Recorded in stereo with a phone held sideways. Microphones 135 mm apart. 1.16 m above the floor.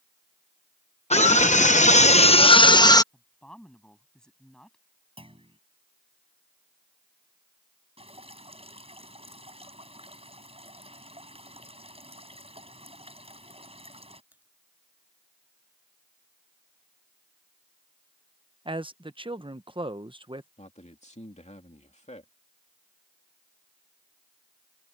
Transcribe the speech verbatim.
Abominable, is it not? As the children closed with, not that it seemed to have any effect.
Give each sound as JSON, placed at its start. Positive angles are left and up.
{"t": 1.1, "sound": "a scream", "side_deg": 55}
{"t": 3.1, "sound": "a woman speaking", "side_deg": 5}
{"t": 5.2, "sound": "a clunk", "side_deg": -45}
{"t": 8.0, "sound": "dripping", "side_deg": -45}
{"t": 14.3, "sound": "typing on a keyboard", "side_deg": -10}
{"t": 18.6, "sound": "a man speaking", "side_deg": -40}
{"t": 20.6, "sound": "a man speaking", "side_deg": 55}